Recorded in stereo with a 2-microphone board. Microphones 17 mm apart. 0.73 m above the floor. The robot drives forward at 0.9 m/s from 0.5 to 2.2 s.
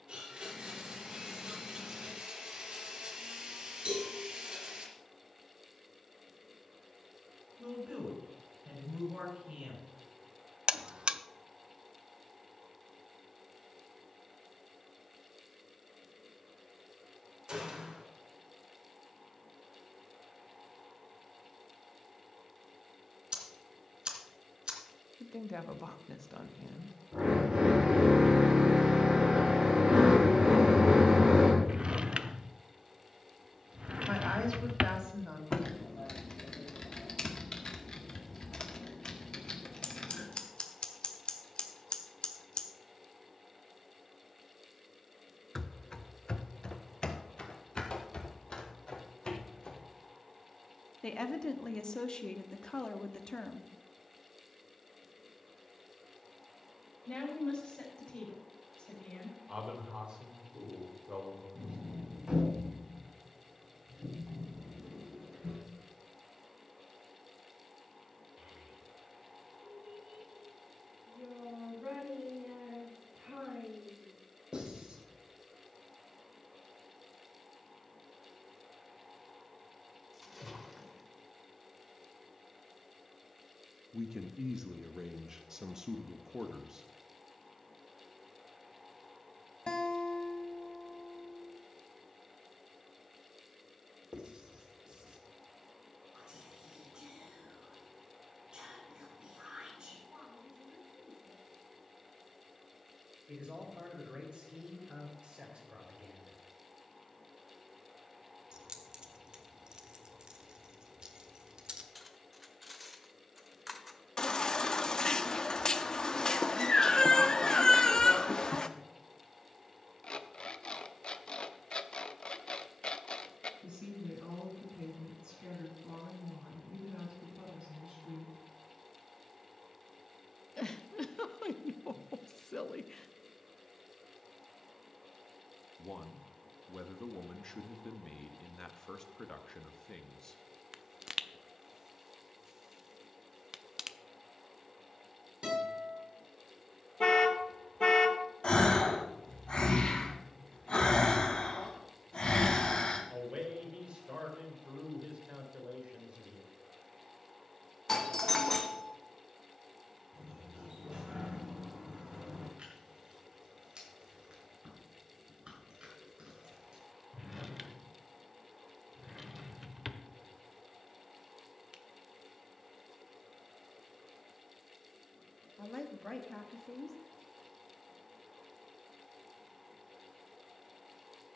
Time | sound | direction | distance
0.1 | a blender | 85° right | 6 m
3.9 | a cowbell | 80° right | 7 m
7.6 | a man speaking | 75° right (ahead or behind) | 4.5 m
10.7 | a buzzer | 70° right (ahead or behind) | 0.5 m
17.5 | a gunshot | 60° right (ahead or behind) | 3 m
23.3 | ticking | 55° right (ahead or behind) | 2 m
25.2 | a woman speaking | 15° left (ahead or behind) | 1.0 m
27.1 | a drill | 60° right (ahead or behind) | 7 m
31.6 | a drawer | 60° right (ahead or behind) | 0.6 m
34.1 | a woman speaking | 45° right (ahead or behind) | 2.5 m
35.5 | typing on a keyboard | 45° left (ahead or behind) | 1.8 m
39.8 | scissors | 70° left (ahead or behind) | 1.3 m
45.5 | running footsteps | 20° left (ahead or behind) | 0.7 m
51.0 | a woman speaking | 45° left (ahead or behind) | 1.1 m
57.0 | a woman speaking | 70° left (ahead or behind) | 4.5 m
59.5 | a man speaking | 55° right (ahead or behind) | 3.5 m
61.5 | a sliding door | 70° right (ahead or behind) | 6 m
68.4 | a child speaking | 85° right | 5.5 m
74.5 | writing | 55° right (ahead or behind) | 6.5 m
80.1 | a splash | 5° right (ahead or behind) | 2 m
83.9 | a man speaking | 30° right (ahead or behind) | 0.6 m
89.7 | a guitar | 45° left (ahead or behind) | 1.2 m
94.1 | writing | 60° right (ahead or behind) | 2.5 m
96.1 | whispering | 60° right (ahead or behind) | 6.5 m
100.1 | a woman speaking | 80° right | 7.5 m
103.3 | a man speaking | 70° right (ahead or behind) | 3.5 m
108.5 | keys jangling | 55° right (ahead or behind) | 1.3 m
112.0 | cutlery clinking | centre (ahead or behind) | 1.3 m
114.2 | a baby crying | 40° left (ahead or behind) | 0.8 m
120.0 | an alarm clock | 70° left (ahead or behind) | 0.7 m
123.6 | a woman speaking | 85° right | 8.5 m
130.6 | a giggle | 25° left (ahead or behind) | 0.6 m
135.8 | a man speaking | 30° left (ahead or behind) | 0.9 m
140.7 | a pop | 25° right (ahead or behind) | 0.5 m
145.4 | a guitar | 85° right | 7 m
147.0 | an alarm | 50° left (ahead or behind) | 1.4 m
148.4 | a gasp | 60° left (ahead or behind) | 1.9 m
153.1 | a man speaking | 70° right (ahead or behind) | 2.5 m
157.9 | a doorbell | 25° left (ahead or behind) | 1.8 m
160.1 | a sliding door | 85° right | 6.5 m
162.6 | tearing paper | 60° right (ahead or behind) | 7.5 m
167.1 | a drawer | 10° right (ahead or behind) | 0.7 m
171.7 | a finger snap | 50° right (ahead or behind) | 1.0 m
175.6 | a woman speaking | 10° left (ahead or behind) | 1.4 m